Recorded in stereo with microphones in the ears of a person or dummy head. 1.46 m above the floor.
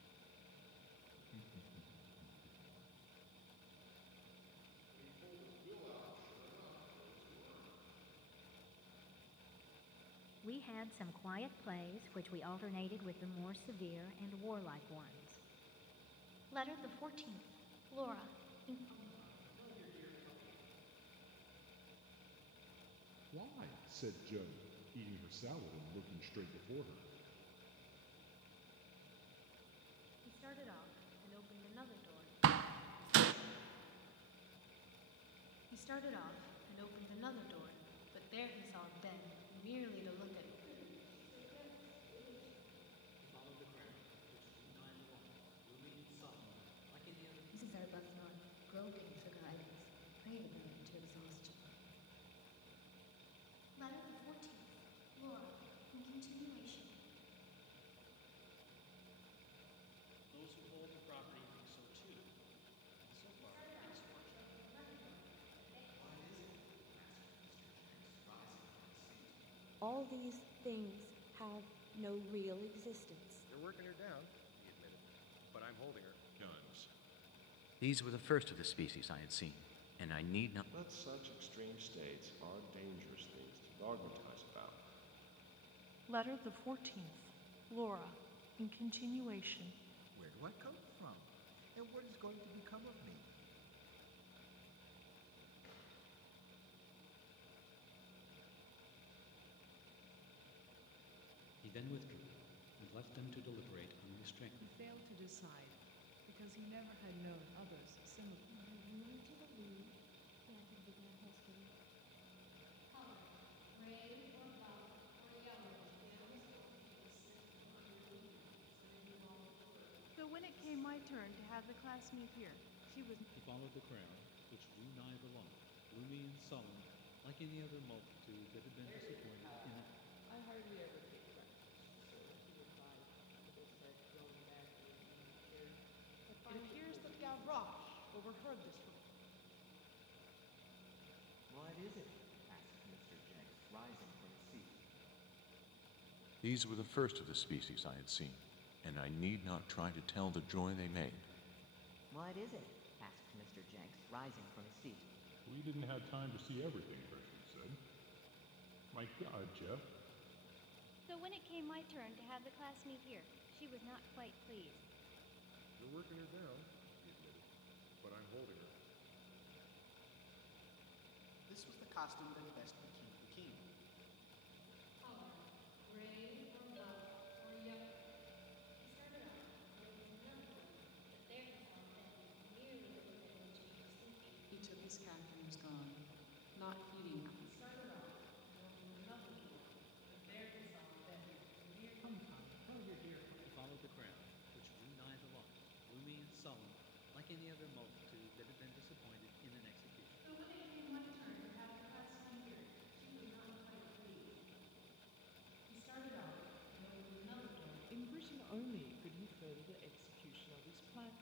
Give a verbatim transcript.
We had some quiet plays, which we alternated with the more severe and warlike ones. Letter the fourteenth. Laura. Why? Said Jo, eating her salad and looking straight before her. He started off and opened another door. He started off and opened another door, but there he saw Ben, merely to look at it. He followed the crowd, which did not walk, moving softly, like any other. Missus Arbuthnot, groping for guidance, prayed about it to exhaustion. Letter the fourteenth. Laura, in continuation. Those who hold the property think so too. And so far, it's worked. Why is it that Mister Jenks rising from the seat? All these things have no real existence. They're working her down, he admitted. But I'm holding her. Guns. These were the first of the species I had seen, and I need not. But such extreme states are dangerous things to dogmatize about. Letter the fourteenth. Laura, in continuation. Where do I come from? And what is going to become of me? He then withdrew and left them to deliberate unrestrained. He failed to decide because he never had known others similar. Are you to the lead? Can't began hastily. Color, gray or buff or yellow. So when it came my turn to have the class meet here, she was... He followed the crowd, which drew nigh the lawn, gloomy and solemn, like any other multitude that had been disappointed in it. I hardly ever take breakfast, so he replied, as I said, going back to the evening chair. It appears that Gavroche overheard this report. What is it? Asked Mister Jenks, rising from his seat. These were the first of the species I had seen, and I need not try to tell the joy they made. What is it? Asked Mister Jenks, rising from his seat. We didn't have time to see everything, Bertram said. My God, Jeff. So when it came my turn to have the class meet here, she was not quite pleased. You're working her down, he admitted, but I'm holding her. This was the costume that best became the king. Color, gray or buff or yellow. He started out with another one, but there he saw Ben, nearly looking to be sleeping. He took his cap and was gone, not heeding. He started out with another one, but there he saw Ben, nearly. Come, come, tell your dear. He followed the crowd, which drew nigh the lawn, gloomy and solemn, like any other multitude that had been disappointed in an execution. So when it came my turn to have the class meet here, she was not quite pleased. He started out and opened another door. In Britain only could he further the execution of his plan.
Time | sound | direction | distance
1.1 | laughter | 60° left (ahead or behind) | 1.6 m
4.9 | a man speaking | 45° right (ahead or behind) | 4.5 m
10.4 | a woman speaking | 5° left (ahead or behind) | 0.6 m
16.5 | a woman speaking | 10° right (ahead or behind) | 1.1 m
18.9 | a man speaking | 65° right (ahead or behind) | 6 m
23.3 | a man speaking | 45° right (ahead or behind) | 0.9 m
30.2 | a woman speaking | 10° right (ahead or behind) | 2 m
32.4 | a door slam | 60° right (ahead or behind) | 0.6 m
35.7 | a woman speaking | 80° left | 2.5 m
40.6 | a woman speaking | 10° left (ahead or behind) | 5 m
43.2 | a man speaking | 15° left (ahead or behind) | 5 m
47.5 | a woman speaking | 65° left (ahead or behind) | 2.5 m
53.8 | a woman speaking | 65° left (ahead or behind) | 3.5 m
60.3 | a man speaking | 40° left (ahead or behind) | 3 m
63.4 | a woman speaking | 15° right (ahead or behind) | 8 m
65.9 | a man speaking | 60° left (ahead or behind) | 8.5 m
69.8 | a woman speaking | 10° right (ahead or behind) | 0.8 m
73.5 | a man speaking | 70° left (ahead or behind) | 0.8 m
76.4 | a man speaking | 70° right (ahead or behind) | 1.4 m
77.8 | a man speaking | 55° left (ahead or behind) | 0.5 m
80.7 | a man speaking | 45° right (ahead or behind) | 1.5 m
86.1 | a woman speaking | 15° right (ahead or behind) | 0.7 m
90.2 | a man speaking | 70° right (ahead or behind) | 1.1 m
95.6 | a drawer | 55° left (ahead or behind) | 8.5 m
101.6 | a man speaking | 45° left (ahead or behind) | 1.3 m
104.6 | a woman speaking | 60° right (ahead or behind) | 1.2 m
108.5 | a woman speaking | 25° right (ahead or behind) | 1.0 m
112.9 | a woman speaking | 80° left | 8.5 m
116.0 | a woman speaking | 45° right (ahead or behind) | 7 m
120.2 | a woman speaking | 50° left (ahead or behind) | 0.6 m
123.3 | a man speaking | 50° left (ahead or behind) | 0.8 m
128.8 | a man speaking | 10° right (ahead or behind) | 6.5 m
130.3 | a woman speaking | 55° left (ahead or behind) | 1.8 m
136.5 | a woman speaking | 55° left (ahead or behind) | 1.6 m
141.5 | a man speaking | 15° right (ahead or behind) | 1.6 m
146.4 | a man speaking | 25° left (ahead or behind) | 0.6 m
152.1 | a man speaking | centre (ahead or behind) | 0.9 m
155.5 | a man speaking | 30° right (ahead or behind) | 0.8 m
161.1 | a woman speaking | 5° right (ahead or behind) | 0.8 m
165.8 | a man speaking | 55° right (ahead or behind) | 0.7 m
171.5 | a man speaking | 85° left | 2.5 m
175.0 | a woman speaking | 65° left (ahead or behind) | 6.5 m
176.8 | a clink | 5° right (ahead or behind) | 4 m
178.8 | a woman speaking | 40° right (ahead or behind) | 5.5 m
184.5 | a woman speaking | 70° left (ahead or behind) | 2.5 m
187.4 | a woman speaking | 15° left (ahead or behind) | 9.5 m
192.0 | a man speaking | 70° right (ahead or behind) | 2.0 m
193.4 | a man speaking | 15° left (ahead or behind) | 1.2 m
200.2 | a woman speaking | 55° right (ahead or behind) | 8.5 m
205.7 | a woman speaking | 25° left (ahead or behind) | 7.5 m
207.9 | a woman speaking | centre (ahead or behind) | 1.1 m